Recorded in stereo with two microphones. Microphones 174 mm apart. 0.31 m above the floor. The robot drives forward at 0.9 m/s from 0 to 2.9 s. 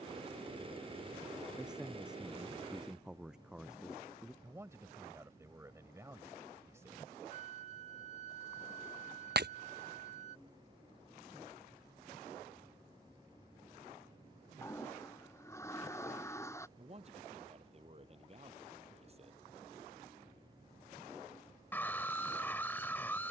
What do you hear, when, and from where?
1.6 s a man speaking: 5° right (ahead or behind)
4.4 s a man speaking: 20° right (ahead or behind)
7.3 s a flute: 45° right (ahead or behind)
9.4 s breaking glass: 75° right (ahead or behind)
14.6 s a toilet flushing: 15° left (ahead or behind)
16.8 s a man speaking: 40° right (ahead or behind)
21.7 s a scream: 10° left (ahead or behind)